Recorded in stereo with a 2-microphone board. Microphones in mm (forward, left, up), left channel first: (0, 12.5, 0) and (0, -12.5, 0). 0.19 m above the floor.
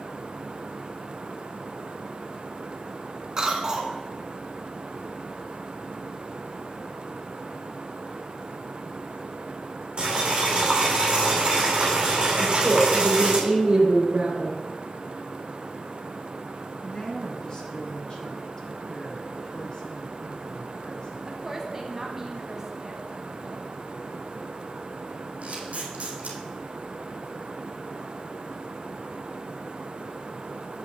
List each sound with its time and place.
3.4 s a cough: 30° right (ahead or behind), 1.6 m
10.0 s boiling: 40° right (ahead or behind), 3 m
12.4 s a woman speaking: 40° right (ahead or behind), 3 m
16.8 s a woman speaking: 30° left (ahead or behind), 2.5 m
21.2 s a woman speaking: 20° right (ahead or behind), 1.0 m
25.4 s a camera shutter: 65° right (ahead or behind), 2 m